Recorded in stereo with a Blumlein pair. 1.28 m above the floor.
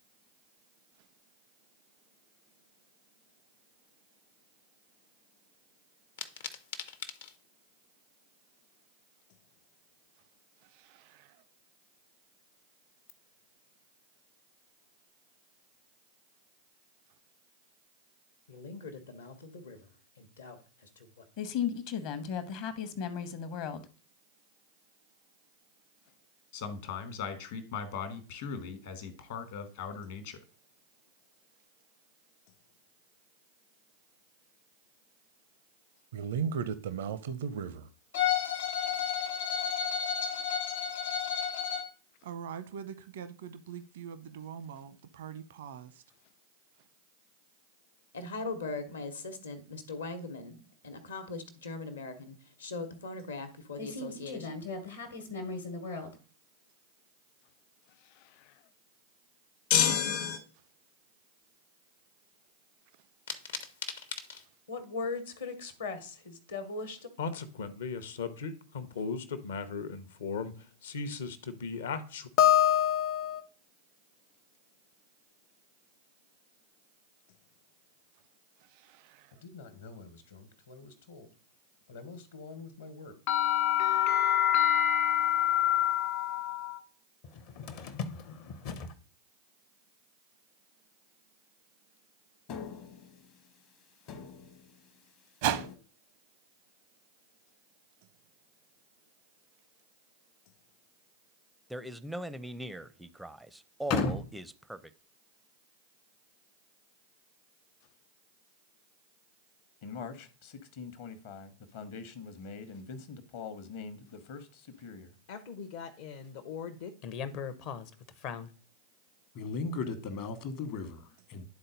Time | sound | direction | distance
6.2 | a pop | 55° left | 0.7 m
13.1 | a ringtone | 50° left | 1.0 m
18.5 | a man speaking | 65° left | 0.9 m
21.4 | a woman speaking | 45° left | 0.9 m
26.5 | a man speaking | 55° left | 1.3 m
36.1 | a man speaking | 60° right | 0.6 m
38.1 | a violin | 65° left | 1.3 m
42.2 | a woman speaking | 60° right | 0.7 m
48.1 | a woman speaking | 65° left | 1.1 m
53.8 | a woman speaking | 65° left | 1.2 m
59.7 | a chime | 50° left | 1.4 m
63.3 | a pop | 60° left | 0.9 m
64.7 | a woman speaking | 65° left | 1.2 m
67.2 | a man speaking | 60° left | 0.8 m
72.4 | a guitar | 40° left | 0.5 m
79.3 | a man speaking | 60° left | 1.3 m
83.3 | a bell | 50° left | 1.2 m
87.2 | a cupboard door | 45° left | 0.7 m
92.5 | tapping | 40° left | 0.9 m
95.4 | a whoosh | 50° right | 0.6 m
101.7 | a man speaking | straight ahead | 0.5 m
103.9 | a door slam | 45° left | 1.1 m
109.8 | a man speaking | 50° left | 1.0 m
115.3 | a woman speaking | 50° left | 0.7 m
117.0 | a man speaking | 45° left | 0.7 m
119.3 | a man speaking | 45° left | 1.0 m